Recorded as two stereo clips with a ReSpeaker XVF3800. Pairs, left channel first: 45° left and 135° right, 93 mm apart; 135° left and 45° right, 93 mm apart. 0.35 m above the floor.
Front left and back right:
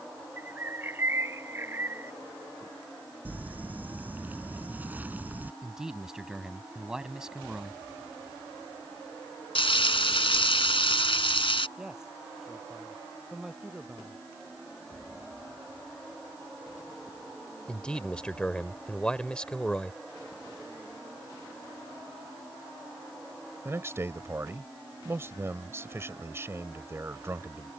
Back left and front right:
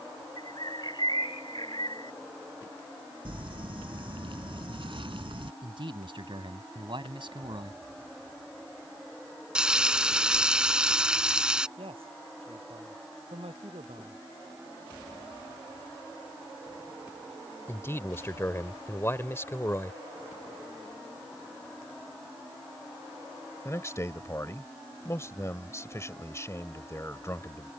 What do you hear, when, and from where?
0.4 s a bird: 165° left
3.2 s crumpling: 65° right
5.6 s a man speaking: 50° right
9.6 s frying: 35° left
11.8 s a man speaking: 50° right
17.7 s a man speaking: 115° left
23.6 s a man speaking: straight behind